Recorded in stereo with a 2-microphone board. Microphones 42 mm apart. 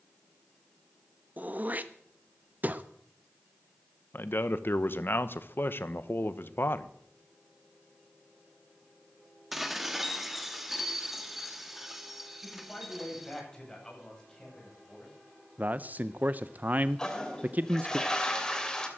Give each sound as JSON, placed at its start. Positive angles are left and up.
{"t": 1.4, "sound": "throat clearing", "side_deg": -40, "distance_m": 1.0}
{"t": 4.1, "sound": "a man speaking", "side_deg": 55, "distance_m": 1.1}
{"t": 9.5, "sound": "dishes clattering", "side_deg": -5, "distance_m": 1.6}
{"t": 12.4, "sound": "a man speaking", "side_deg": 10, "distance_m": 8.0}
{"t": 15.6, "sound": "a man speaking", "side_deg": -40, "distance_m": 0.5}
{"t": 17.0, "sound": "a toilet flushing", "side_deg": 15, "distance_m": 2.5}